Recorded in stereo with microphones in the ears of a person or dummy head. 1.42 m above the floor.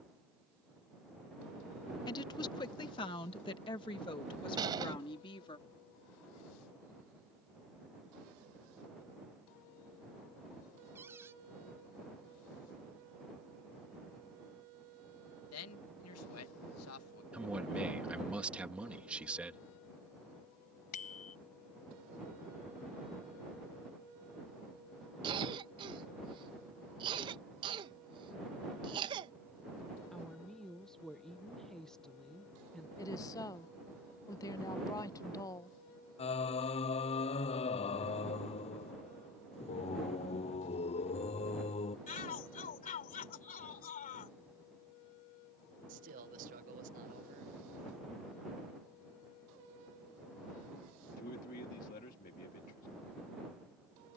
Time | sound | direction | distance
2.1 | a woman speaking | 25° left (ahead or behind) | ?
4.6 | a gunshot | 20° right (ahead or behind) | ?
10.9 | a cupboard door | 15° right (ahead or behind) | ?
15.5 | a man speaking | 80° left | ?
17.3 | a man speaking | 5° right (ahead or behind) | ?
20.9 | a bicycle bell | 45° left (ahead or behind) | ?
25.2 | a cough | 25° right (ahead or behind) | ?
30.1 | a woman speaking | centre (ahead or behind) | ?
33.0 | a woman speaking | 20° left (ahead or behind) | ?
36.2 | singing | 30° left (ahead or behind) | ?
42.1 | a shout | 45° left (ahead or behind) | ?
45.9 | a man speaking | 45° right (ahead or behind) | ?
51.2 | a man speaking | 45° left (ahead or behind) | ?